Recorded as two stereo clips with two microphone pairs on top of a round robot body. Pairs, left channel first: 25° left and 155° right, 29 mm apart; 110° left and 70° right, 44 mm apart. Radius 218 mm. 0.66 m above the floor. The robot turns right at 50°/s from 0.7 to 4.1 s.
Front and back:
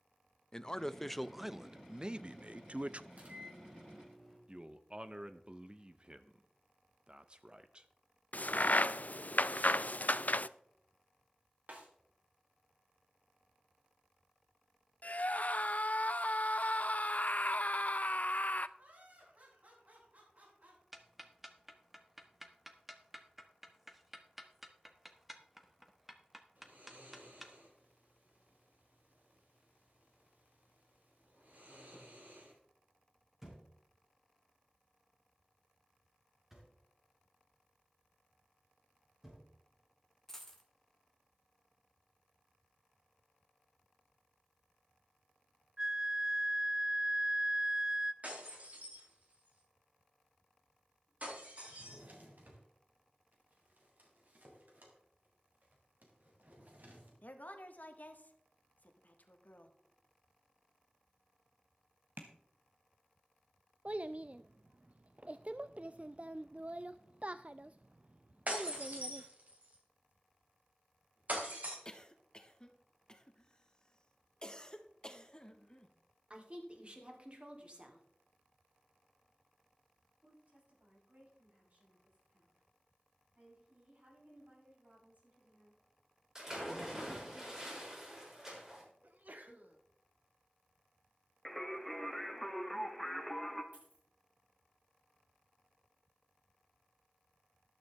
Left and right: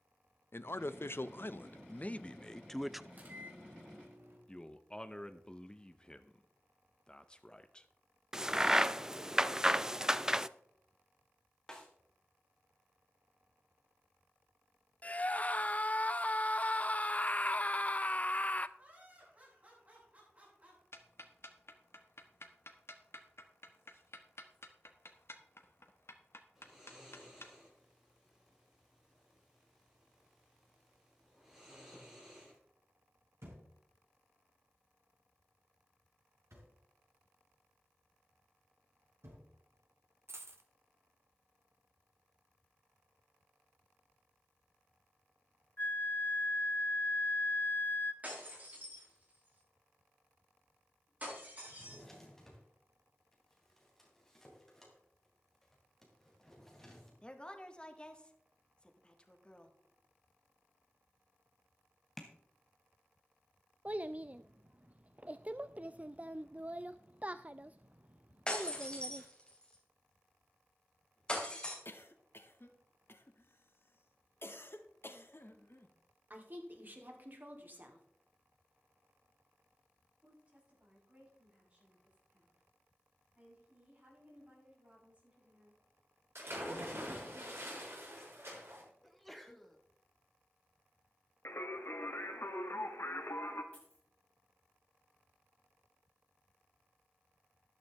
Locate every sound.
0.5 s a man speaking: 100° left, 0.7 m; by 3.0 s 145° right, 0.7 m
3.1 s a microwave: 120° right, 4 m; by 4.4 s 75° right, 4 m
4.5 s a man speaking: straight behind, 1.0 m
8.3 s a crack: straight ahead, 0.5 m
11.7 s a snare drum: 175° right, 3.5 m
15.0 s a scream: 50° left, 0.7 m
18.8 s laughter: 125° right, 7 m
20.9 s ticking: 130° left, 1.4 m
26.6 s snoring: 150° right, 8.5 m
33.4 s a thud: 75° right, 5 m
40.3 s a dropped coin: 50° right, 1.5 m
45.8 s a flute: 155° left, 0.7 m
48.2 s breaking glass: 125° right, 7.5 m
51.7 s a drawer: 170° right, 3 m
57.2 s a woman speaking: 40° left, 1.5 m
62.2 s tapping: 170° right, 0.8 m
63.9 s a child speaking: 120° right, 0.5 m
68.5 s breaking glass: straight behind, 3 m
71.8 s a cough: 90° left, 1.5 m
76.3 s a woman speaking: 110° right, 3 m
80.2 s a woman speaking: 130° right, 8 m
86.3 s a splash: 85° right, 7 m
89.0 s a sneeze: 160° right, 1.7 m
91.5 s singing: 120° left, 1.7 m
93.7 s a dropped coin: 175° left, 8 m